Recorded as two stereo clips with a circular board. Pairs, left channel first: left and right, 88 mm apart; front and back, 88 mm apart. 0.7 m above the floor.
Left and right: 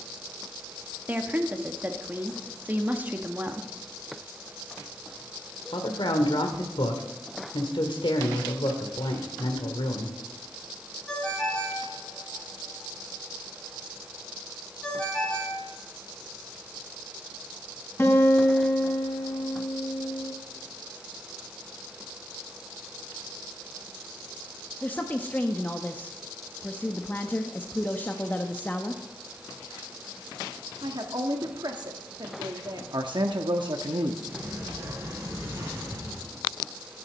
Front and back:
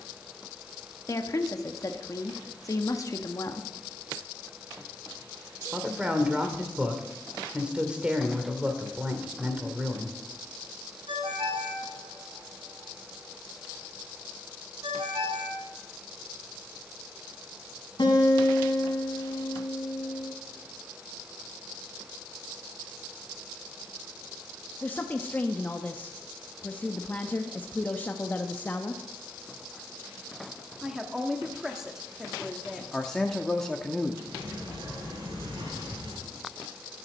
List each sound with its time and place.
1.1 s a woman speaking: 30° right, 1.0 m
5.7 s a man speaking: 100° left, 1.9 m
11.1 s a ringtone: 170° left, 4 m
18.0 s a guitar: 30° left, 3.5 m
24.8 s a woman speaking: 45° left, 0.8 m
30.8 s a woman speaking: 100° right, 1.5 m
32.9 s a man speaking: 85° right, 0.8 m
34.3 s a sliding door: 150° right, 6 m